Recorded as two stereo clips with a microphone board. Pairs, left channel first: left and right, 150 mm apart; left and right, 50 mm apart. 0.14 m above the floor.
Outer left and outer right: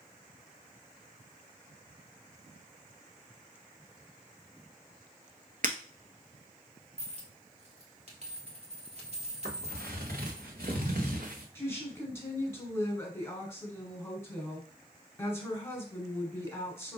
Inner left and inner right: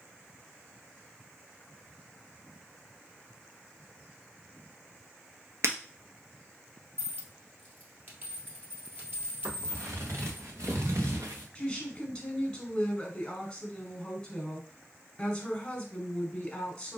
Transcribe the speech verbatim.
She should continue to live at the Occidental Hotel, as her husband would be out so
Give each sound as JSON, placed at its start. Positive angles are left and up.
{"t": 5.6, "sound": "breaking glass", "side_deg": -65, "distance_m": 0.8}
{"t": 7.0, "sound": "a dropped coin", "side_deg": -45, "distance_m": 1.7}
{"t": 9.4, "sound": "footsteps", "side_deg": -85, "distance_m": 2.5}
{"t": 11.6, "sound": "a woman speaking", "side_deg": 15, "distance_m": 1.4}